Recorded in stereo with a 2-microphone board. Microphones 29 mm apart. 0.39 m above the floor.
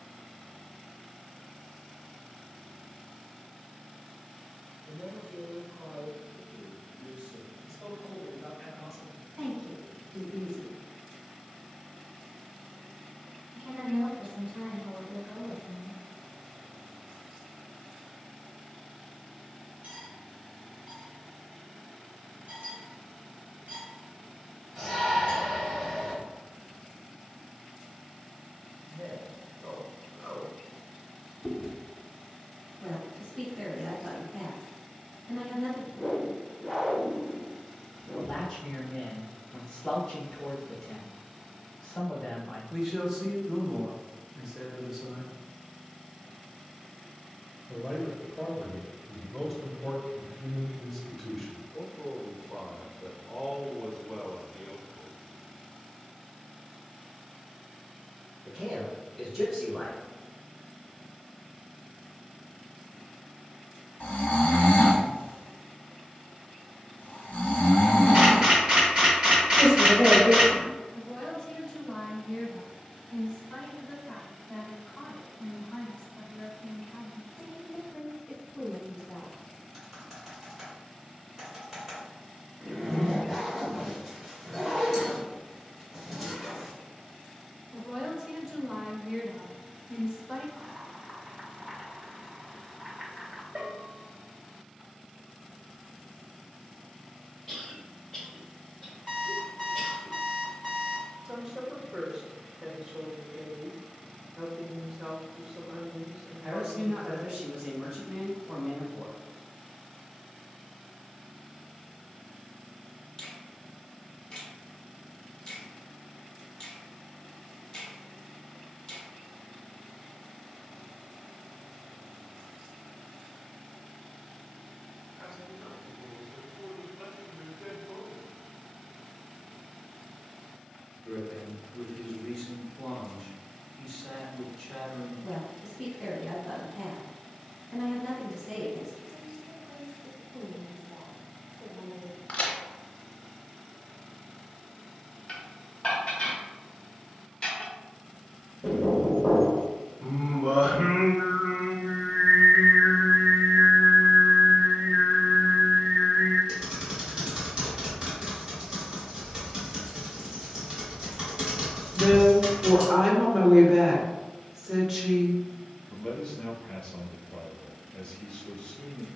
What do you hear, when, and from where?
4.8 s a man speaking: 40° right (ahead or behind), 1.7 m
7.6 s a man speaking: centre (ahead or behind), 1.4 m
9.4 s a woman speaking: 40° right (ahead or behind), 1.8 m
13.5 s a woman speaking: 45° right (ahead or behind), 1.1 m
19.8 s cutlery clinking: 60° right (ahead or behind), 1.4 m
24.8 s a shout: 5° right (ahead or behind), 1.5 m
28.9 s a man speaking: 40° right (ahead or behind), 1.4 m
31.4 s chewing: 10° left (ahead or behind), 0.7 m
32.8 s a woman speaking: 25° right (ahead or behind), 1.6 m
35.9 s a whoosh: 10° right (ahead or behind), 1.0 m
38.1 s a man speaking: 25° left (ahead or behind), 1.0 m
42.7 s a man speaking: 20° right (ahead or behind), 0.9 m
47.7 s a man speaking: 5° right (ahead or behind), 1.2 m
51.7 s a man speaking: 15° left (ahead or behind), 0.9 m
58.5 s a man speaking: 10° right (ahead or behind), 2.0 m
64.0 s snoring: 65° left (ahead or behind), 0.9 m
68.1 s a camera shutter: 35° right (ahead or behind), 1.9 m
69.6 s a woman speaking: 30° right (ahead or behind), 1.6 m
70.9 s a woman speaking: 30° left (ahead or behind), 1.3 m
77.4 s a woman speaking: 15° right (ahead or behind), 1.5 m
79.7 s typing on a keyboard: 15° right (ahead or behind), 1.8 m
82.6 s a zipper: 15° right (ahead or behind), 1.5 m
87.7 s a woman speaking: 15° right (ahead or behind), 0.9 m
90.6 s boiling: 20° right (ahead or behind), 0.9 m
93.5 s a bell: 50° right (ahead or behind), 1.2 m
97.5 s a cough: 5° left (ahead or behind), 1.3 m
99.1 s an alarm clock: 10° right (ahead or behind), 1.7 m
101.2 s a woman speaking: 25° right (ahead or behind), 0.8 m
106.4 s a man speaking: 40° right (ahead or behind), 1.9 m
113.2 s a finger snap: 20° left (ahead or behind), 1.0 m
125.2 s a man speaking: 25° right (ahead or behind), 1.1 m
131.1 s a man speaking: 10° left (ahead or behind), 1.3 m
135.2 s a woman speaking: 10° right (ahead or behind), 1.8 m
139.1 s a woman speaking: 25° right (ahead or behind), 0.9 m
142.3 s a crack: 50° left (ahead or behind), 0.7 m
145.3 s dishes clattering: 35° left (ahead or behind), 0.8 m
148.6 s knocking: 10° left (ahead or behind), 0.6 m
150.0 s singing: 30° right (ahead or behind), 1.9 m
156.5 s typing on a keyboard: 30° right (ahead or behind), 1.9 m
161.9 s a woman speaking: 15° right (ahead or behind), 0.9 m
165.9 s a man speaking: 30° left (ahead or behind), 0.9 m